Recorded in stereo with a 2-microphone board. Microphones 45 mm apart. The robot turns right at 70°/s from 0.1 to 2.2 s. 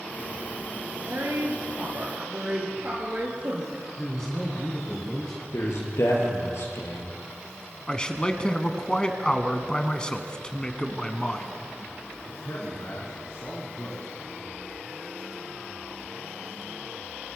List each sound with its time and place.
1.1 s a woman speaking: 120° right, 5.5 m; by 3.8 s 40° right, 5.5 m
4.0 s a man speaking: 10° left (ahead or behind), 3.5 m
5.5 s a man speaking: 70° left (ahead or behind), 5 m
7.9 s a man speaking: 20° left (ahead or behind), 1.9 m
12.3 s a man speaking: 60° left (ahead or behind), 3.5 m